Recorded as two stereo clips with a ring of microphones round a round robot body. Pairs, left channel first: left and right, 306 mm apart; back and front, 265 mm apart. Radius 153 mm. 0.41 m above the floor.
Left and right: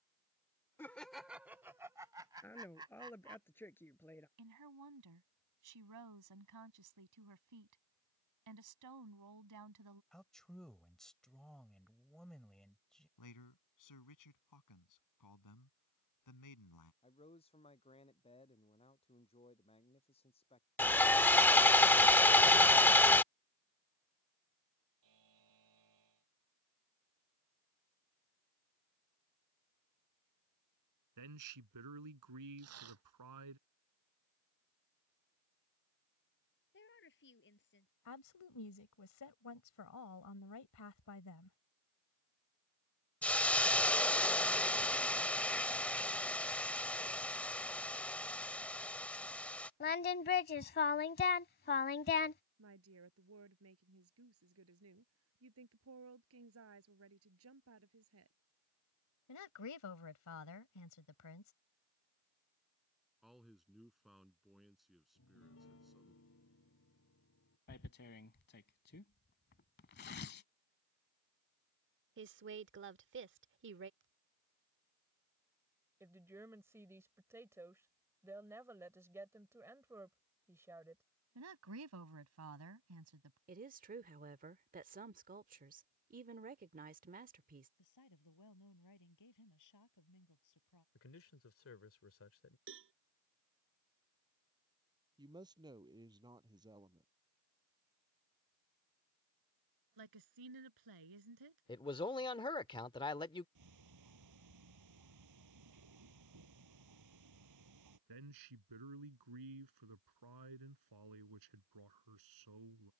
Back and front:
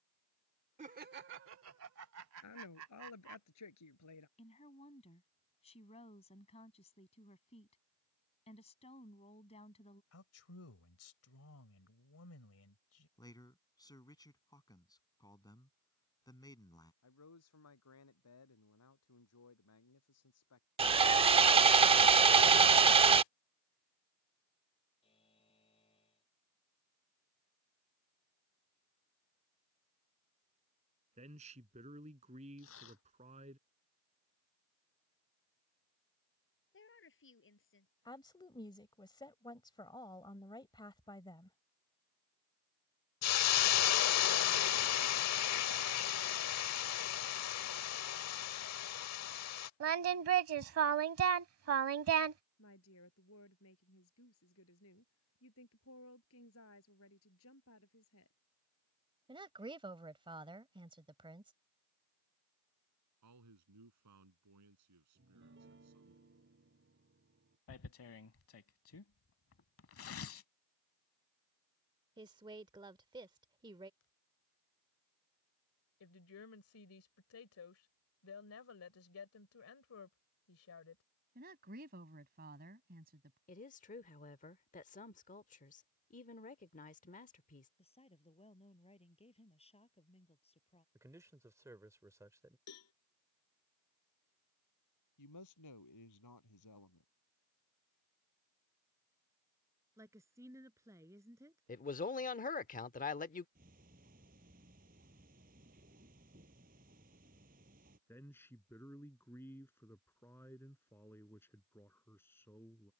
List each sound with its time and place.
0.8 s laughter: 15° left; by 3.4 s 15° right
2.4 s a man speaking: 170° left
4.4 s a woman speaking: 110° right
10.1 s a man speaking: 175° left
13.2 s a man speaking: 105° left
17.0 s a man speaking: 160° left
20.8 s sawing: 15° left
25.0 s a buzzer: 105° right
31.2 s a man speaking: 70° right
32.6 s tearing paper: 130° right
36.7 s a woman speaking: 140° left
38.0 s a woman speaking: 110° left
43.2 s a hiss: 175° left
49.8 s singing: 30° left
52.6 s a woman speaking: 135° right
59.3 s a woman speaking: 70° left
63.2 s a man speaking: straight ahead
65.2 s a piano: 40° left
67.7 s tearing paper: 145° left
72.2 s a woman speaking: 65° right
74.0 s a finger snap: 125° right
76.0 s a woman speaking: 170° right
81.3 s a woman speaking: 55° right
83.5 s a woman speaking: 135° right
87.8 s a woman speaking: 115° left
91.0 s a man speaking: 75° left
92.7 s a cowbell: 140° right
95.2 s a woman speaking: 165° right
100.0 s a woman speaking: 80° right
101.7 s a man speaking: 150° left
103.5 s ticking: 65° right
108.1 s a man speaking: 95° right